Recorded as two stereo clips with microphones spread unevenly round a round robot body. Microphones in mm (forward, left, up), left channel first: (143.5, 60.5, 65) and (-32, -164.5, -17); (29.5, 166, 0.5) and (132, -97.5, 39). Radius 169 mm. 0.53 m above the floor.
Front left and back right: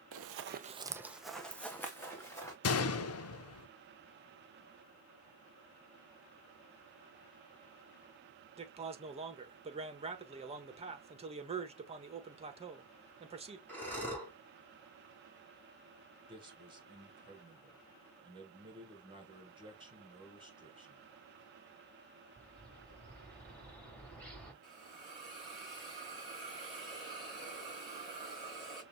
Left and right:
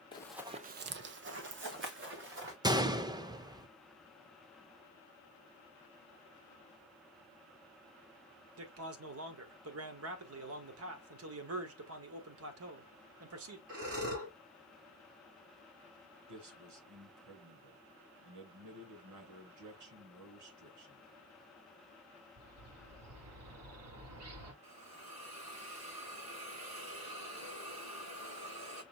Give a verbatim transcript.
Dick paused no longer, but ran rapidly along the path until he emerged upon the open plateau and proceeded. This was impregnable and admitted of neither objection nor restriction.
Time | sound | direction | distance
0.1 | running footsteps | 175° right | 0.6 m
2.6 | a gunshot | 10° left | 0.7 m
8.6 | a man speaking | 85° right | 1.3 m
13.7 | breathing | 35° right | 2.5 m
16.3 | a man speaking | 65° right | 2.5 m
22.4 | a bird | 35° right | 3 m
24.6 | a hiss | 40° right | 5 m